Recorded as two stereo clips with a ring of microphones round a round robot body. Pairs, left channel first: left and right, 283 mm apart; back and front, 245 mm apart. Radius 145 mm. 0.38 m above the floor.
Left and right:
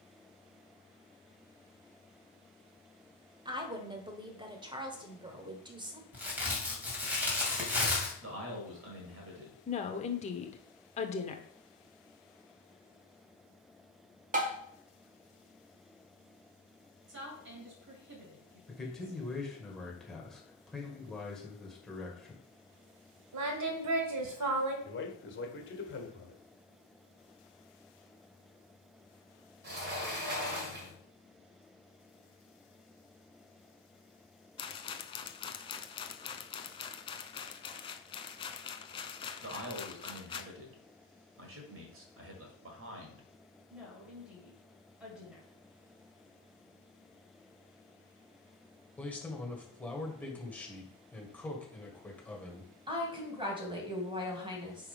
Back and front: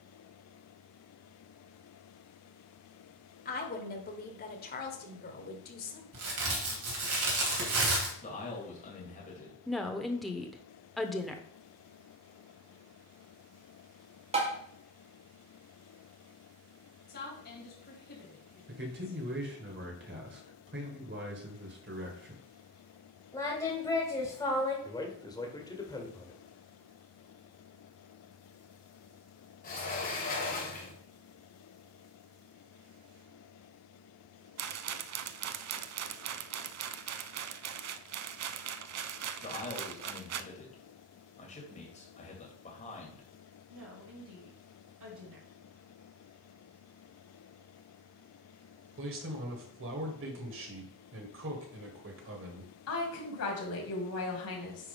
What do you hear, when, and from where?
3.5 s a woman speaking: 155° right, 1.4 m
6.1 s a crack: 5° right, 2.5 m
8.2 s a man speaking: 125° right, 1.9 m
9.7 s a woman speaking: 90° left, 0.8 m
14.3 s tapping: 50° right, 1.3 m
17.1 s a woman speaking: 135° right, 2 m
18.7 s a man speaking: straight ahead, 2 m
23.3 s singing: 100° right, 1.4 m
24.9 s a man speaking: 115° left, 1.8 m
29.6 s a sliding door: 135° right, 2 m
34.6 s a rattle: 15° left, 0.5 m
39.4 s a man speaking: 120° right, 1.9 m
43.7 s a woman speaking: 5° right, 2 m
49.0 s a man speaking: 5° left, 1.9 m
52.9 s a woman speaking: 160° right, 2.5 m